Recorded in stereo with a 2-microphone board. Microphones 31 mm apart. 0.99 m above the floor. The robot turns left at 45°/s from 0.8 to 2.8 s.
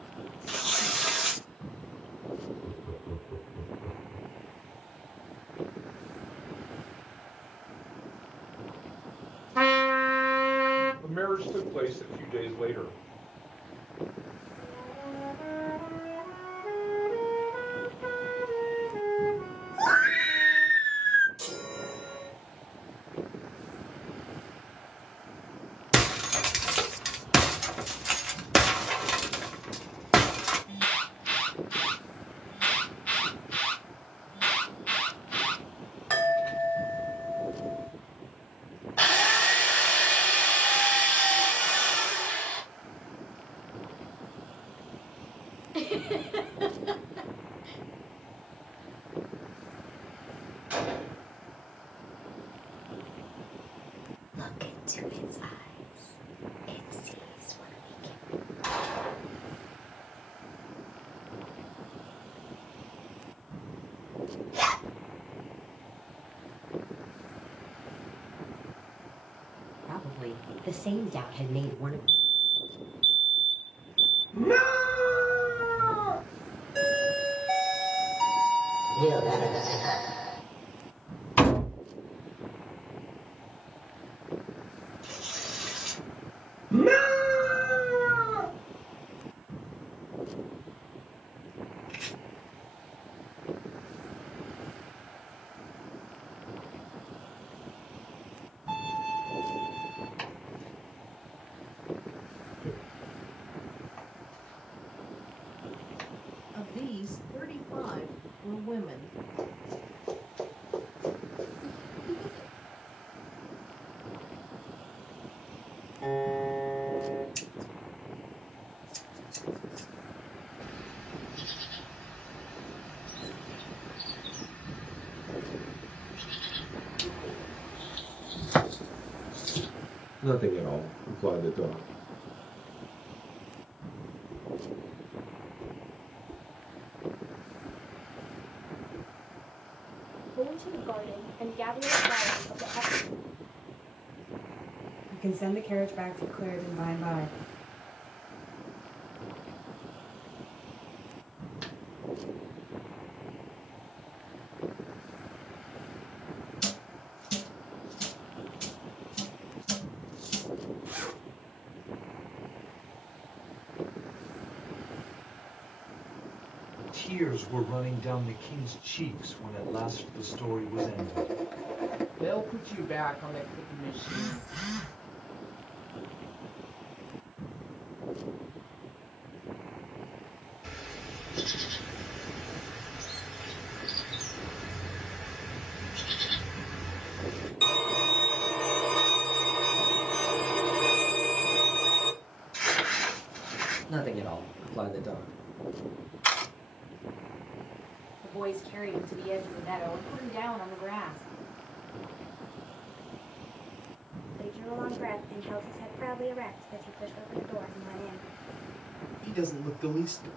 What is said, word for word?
The marriage took place a few days later. Look into its eyes. It sees what we can. Probably the same doubt had made one of. No! Feel better. No! Of these, thirty-five were women. Nothing at all, replied the dog. Go into the garden and gather the flowers of the heaven. You can send the carriage back for Clarendon by and by. Tears were running down the king's cheeks when at last the story was ended. They'll put you back on the clicking machine. Nothing at all, replied the dog. The boys carried him to the edge of the meadow and put him down on the grass. But he drew a long breath and held his head proudly erect as he pushed open the doors and went in. He doesn't look the least bit.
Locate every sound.
0.5 s tearing paper: centre (ahead or behind), 0.5 m; by 1.4 s 15° right (ahead or behind), 0.5 m
2.6 s laughter: 15° left (ahead or behind), 1.5 m; by 4.2 s 20° left (ahead or behind), 1.5 m
9.6 s a trumpet: 75° right (ahead or behind), 0.9 m
11.0 s a man speaking: 35° left (ahead or behind), 1.1 m
14.6 s a flute: 20° left (ahead or behind), 1.3 m
19.8 s a scream: 35° left (ahead or behind), 0.6 m
21.4 s a chime: 10° left (ahead or behind), 1.0 m
25.9 s breaking glass: 10° right (ahead or behind), 0.6 m
30.7 s an alarm: 50° left (ahead or behind), 0.5 m
36.1 s a chime: 55° left (ahead or behind), 1.4 m
39.0 s a drill: 70° left (ahead or behind), 1.5 m
45.7 s a giggle: 20° right (ahead or behind), 0.8 m
50.7 s a gunshot: 55° right (ahead or behind), 1.0 m
54.4 s whispering: 65° left (ahead or behind), 1.1 m
58.6 s a gunshot: 35° left (ahead or behind), 1.4 m
64.5 s a zipper: 5° right (ahead or behind), 0.9 m
69.9 s a woman speaking: 15° right (ahead or behind), 0.6 m
72.1 s a fire alarm: 30° left (ahead or behind), 1.6 m
74.3 s a scream: 75° left (ahead or behind), 1.2 m
76.8 s a doorbell: 10° right (ahead or behind), 0.9 m
81.4 s a door slam: 80° left, 1.5 m
85.0 s tearing paper: 10° right (ahead or behind), 1.1 m
86.7 s a scream: 10° right (ahead or behind), 0.7 m
91.9 s chopping: 20° right (ahead or behind), 1.2 m
98.7 s a violin: 35° right (ahead or behind), 0.8 m
100.2 s chopping: 35° left (ahead or behind), 1.3 m
106.5 s a woman speaking: 25° left (ahead or behind), 0.5 m
109.4 s running footsteps: centre (ahead or behind), 1.0 m; by 111.5 s 45° left (ahead or behind), 1.4 m
111.6 s a giggle: 5° left (ahead or behind), 0.6 m
116.0 s a piano: 5° right (ahead or behind), 0.7 m
117.3 s scissors: 10° left (ahead or behind), 0.9 m
120.6 s a bird: 65° left (ahead or behind), 1.1 m
127.0 s crushing: 50° left (ahead or behind), 0.8 m
130.2 s a man speaking: 40° left (ahead or behind), 0.5 m
134.3 s a whoosh: 40° right (ahead or behind), 0.6 m
140.4 s a woman speaking: 60° left (ahead or behind), 0.9 m
141.8 s crumpling: 10° left (ahead or behind), 0.5 m
145.1 s a woman speaking: 60° left (ahead or behind), 1.2 m
151.6 s a snare drum: 45° right (ahead or behind), 0.7 m
156.6 s a dropped coin: 20° left (ahead or behind), 1.6 m
160.8 s a zipper: 60° right (ahead or behind), 0.5 m
166.9 s a man speaking: 70° left (ahead or behind), 1.3 m
170.8 s writing: 30° left (ahead or behind), 0.6 m
172.2 s a woman speaking: 55° left (ahead or behind), 0.8 m
173.9 s a phone buzzing: centre (ahead or behind), 0.8 m
180.6 s a bird: 5° right (ahead or behind), 1.1 m
187.6 s a violin: 35° left (ahead or behind), 0.6 m
192.5 s crumpling: 25° left (ahead or behind), 1.5 m
193.9 s a man speaking: 15° left (ahead or behind), 0.8 m
196.2 s a camera shutter: 65° left (ahead or behind), 0.6 m
198.2 s a woman speaking: 60° left (ahead or behind), 1.2 m
204.4 s a woman speaking: 15° right (ahead or behind), 1.0 m
209.2 s a man speaking: 65° left (ahead or behind), 1.5 m